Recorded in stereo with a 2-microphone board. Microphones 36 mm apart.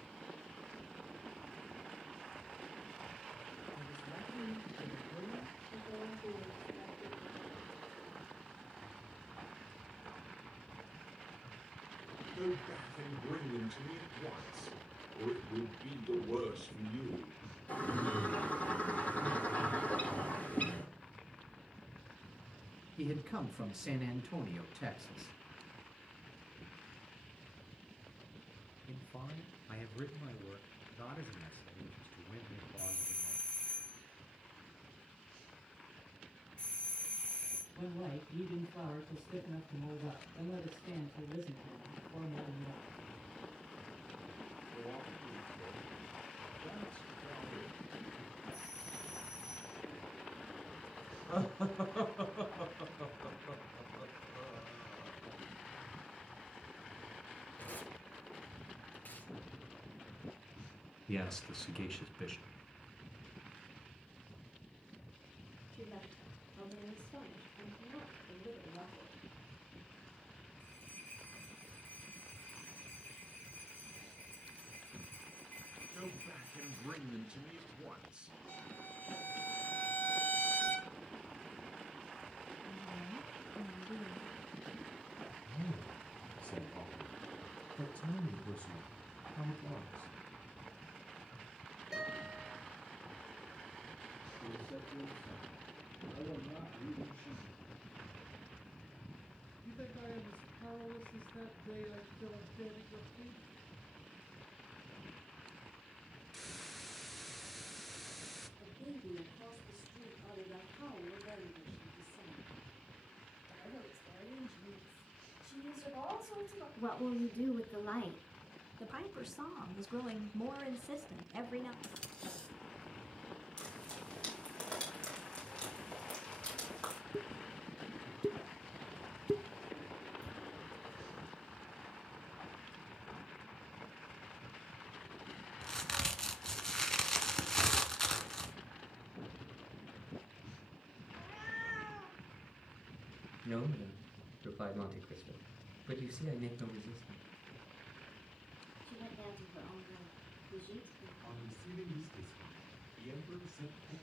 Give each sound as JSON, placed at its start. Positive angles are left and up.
{"t": 3.7, "sound": "a woman speaking", "side_deg": -5, "distance_m": 6.0}
{"t": 5.6, "sound": "a woman speaking", "side_deg": 20, "distance_m": 6.5}
{"t": 12.3, "sound": "a man speaking", "side_deg": -5, "distance_m": 4.0}
{"t": 17.7, "sound": "a bird", "side_deg": 45, "distance_m": 4.0}
{"t": 23.0, "sound": "a man speaking", "side_deg": -10, "distance_m": 2.0}
{"t": 28.9, "sound": "a man speaking", "side_deg": 50, "distance_m": 1.7}
{"t": 32.8, "sound": "a doorbell", "side_deg": 30, "distance_m": 2.5}
{"t": 37.7, "sound": "a man speaking", "side_deg": -10, "distance_m": 6.0}
{"t": 44.7, "sound": "a man speaking", "side_deg": 25, "distance_m": 2.5}
{"t": 48.5, "sound": "a doorbell", "side_deg": 10, "distance_m": 6.0}
{"t": 51.3, "sound": "laughter", "side_deg": 20, "distance_m": 1.7}
{"t": 57.6, "sound": "tearing paper", "side_deg": 55, "distance_m": 2.0}
{"t": 61.1, "sound": "a man speaking", "side_deg": 10, "distance_m": 1.4}
{"t": 65.7, "sound": "a woman speaking", "side_deg": 25, "distance_m": 5.0}
{"t": 70.6, "sound": "a bell", "side_deg": 80, "distance_m": 3.0}
{"t": 75.9, "sound": "a man speaking", "side_deg": -30, "distance_m": 1.3}
{"t": 78.5, "sound": "a violin", "side_deg": 60, "distance_m": 3.0}
{"t": 82.7, "sound": "a woman speaking", "side_deg": 0, "distance_m": 2.5}
{"t": 85.5, "sound": "a man speaking", "side_deg": 35, "distance_m": 2.5}
{"t": 91.9, "sound": "a guitar", "side_deg": -5, "distance_m": 5.0}
{"t": 94.4, "sound": "a man speaking", "side_deg": 35, "distance_m": 4.0}
{"t": 99.7, "sound": "a man speaking", "side_deg": 35, "distance_m": 2.5}
{"t": 106.3, "sound": "a hiss", "side_deg": 0, "distance_m": 0.8}
{"t": 108.6, "sound": "a woman speaking", "side_deg": 5, "distance_m": 5.0}
{"t": 113.5, "sound": "a woman speaking", "side_deg": -5, "distance_m": 6.5}
{"t": 116.8, "sound": "a woman speaking", "side_deg": 40, "distance_m": 1.5}
{"t": 118.8, "sound": "a woman speaking", "side_deg": -15, "distance_m": 1.1}
{"t": 121.8, "sound": "tape being pulled", "side_deg": 25, "distance_m": 2.0}
{"t": 123.6, "sound": "frying", "side_deg": 30, "distance_m": 4.5}
{"t": 127.1, "sound": "a pop", "side_deg": -20, "distance_m": 0.5}
{"t": 130.2, "sound": "a thud", "side_deg": 30, "distance_m": 4.0}
{"t": 135.6, "sound": "a crack", "side_deg": 15, "distance_m": 1.0}
{"t": 141.2, "sound": "a cat meowing", "side_deg": 0, "distance_m": 1.2}
{"t": 143.4, "sound": "a man speaking", "side_deg": -30, "distance_m": 2.0}
{"t": 148.8, "sound": "a woman speaking", "side_deg": 50, "distance_m": 3.5}
{"t": 151.2, "sound": "a man speaking", "side_deg": -10, "distance_m": 5.5}